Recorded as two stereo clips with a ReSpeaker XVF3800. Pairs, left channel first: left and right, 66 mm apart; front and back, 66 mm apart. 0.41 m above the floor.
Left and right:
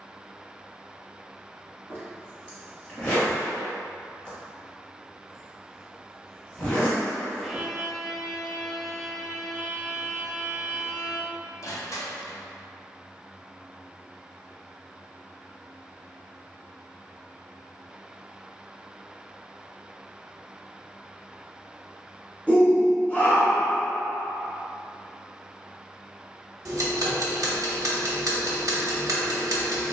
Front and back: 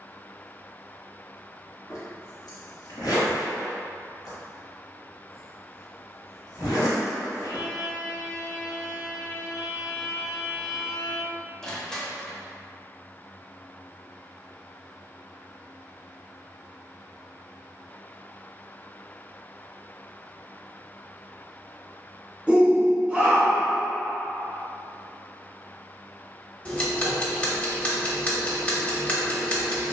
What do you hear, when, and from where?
1.9 s a zipper: 25° left, 1.8 m
7.4 s a violin: straight ahead, 0.6 m
11.6 s crushing: 80° left, 0.6 m
22.5 s a shout: 130° left, 1.1 m
26.6 s ticking: 70° right, 0.9 m